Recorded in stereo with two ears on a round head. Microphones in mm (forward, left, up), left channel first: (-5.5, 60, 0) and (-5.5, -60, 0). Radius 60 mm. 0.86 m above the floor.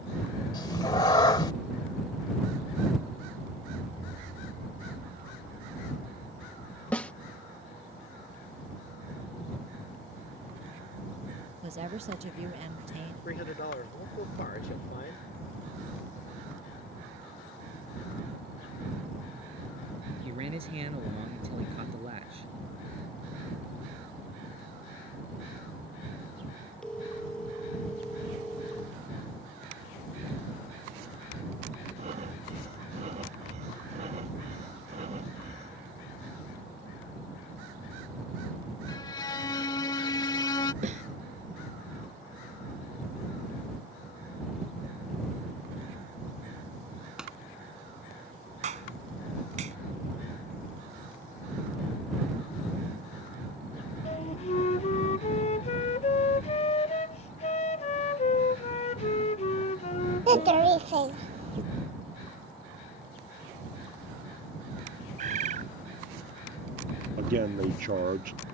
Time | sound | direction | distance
0.5 | a cat meowing | 30° left (ahead or behind) | ?
3.7 | an explosion | 85° left | ?
6.9 | a snare drum | 10° left (ahead or behind) | ?
11.6 | a woman speaking | 45° right (ahead or behind) | ?
13.2 | a man speaking | 65° left (ahead or behind) | ?
20.2 | a man speaking | 40° right (ahead or behind) | ?
26.8 | a phone ringing | 5° left (ahead or behind) | ?
32.0 | breathing | 45° right (ahead or behind) | ?
38.9 | a violin | 30° left (ahead or behind) | ?
40.8 | a snare drum | 50° right (ahead or behind) | ?
47.2 | a pop | 5° right (ahead or behind) | ?
48.6 | a clap | 50° right (ahead or behind) | ?
54.0 | a flute | 45° left (ahead or behind) | ?
60.3 | a child speaking | 45° right (ahead or behind) | ?
65.2 | a bird | 55° right (ahead or behind) | ?
67.2 | a man speaking | 60° right (ahead or behind) | ?